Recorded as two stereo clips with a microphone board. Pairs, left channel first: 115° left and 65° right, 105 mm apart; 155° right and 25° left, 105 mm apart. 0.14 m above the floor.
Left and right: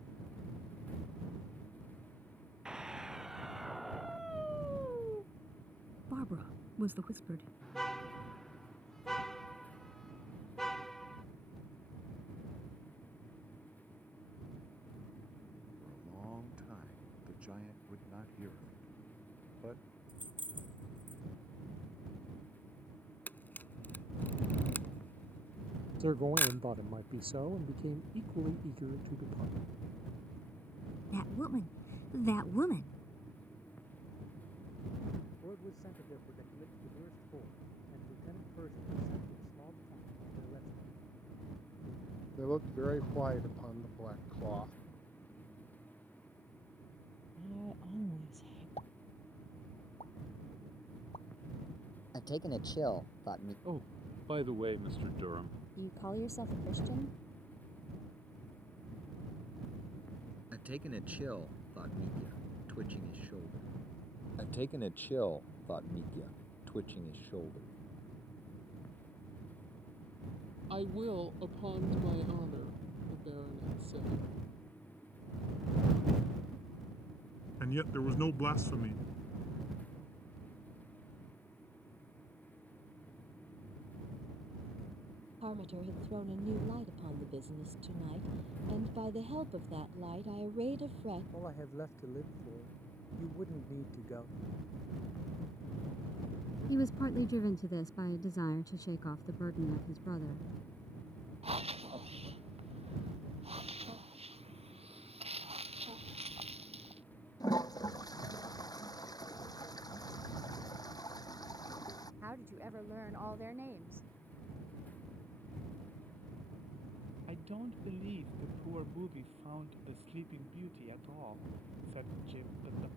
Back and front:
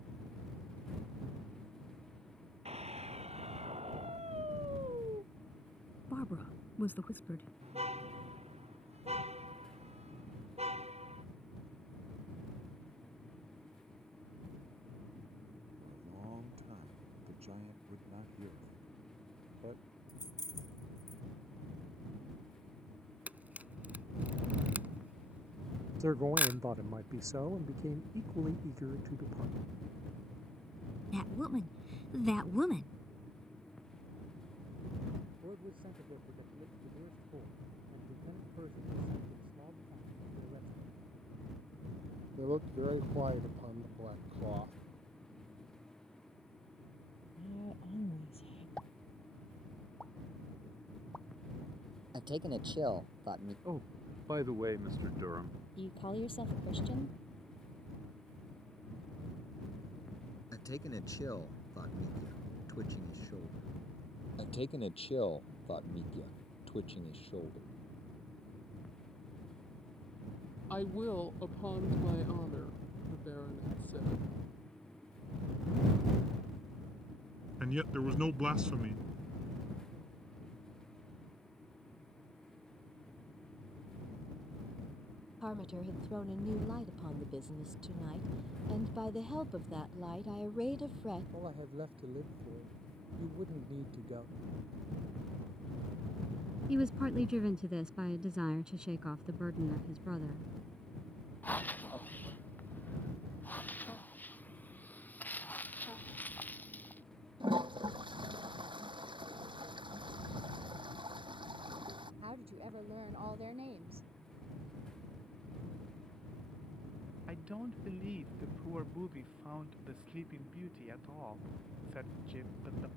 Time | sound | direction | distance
2.6 | a scream | 15° left | ?
6.1 | a woman speaking | 110° right | ?
7.6 | a car horn | 25° left | ?
15.8 | a man speaking | 10° left | ?
20.1 | keys jangling | 105° right | ?
23.3 | a camera shutter | 70° left | ?
26.0 | a man speaking | 40° right | ?
31.1 | a woman speaking | 105° left | ?
35.4 | a man speaking | 55° left | ?
42.4 | a man speaking | 30° left | ?
47.4 | a woman speaking | 160° right | ?
48.8 | a pop | 120° left | ?
52.1 | a man speaking | 65° left | ?
53.6 | a man speaking | 35° right | ?
55.8 | a woman speaking | 175° left | ?
60.5 | a man speaking | 135° right | ?
64.4 | a man speaking | 175° right | ?
70.7 | a woman speaking | 85° right | ?
77.6 | a man speaking | 95° left | ?
85.4 | a woman speaking | 65° right | ?
91.3 | a man speaking | 50° left | ?
96.7 | a woman speaking | 100° left | ?
101.4 | breathing | 85° right | ?
107.4 | a toilet flushing | 60° left | ?
112.2 | a woman speaking | straight ahead | ?
117.3 | a man speaking | 60° right | ?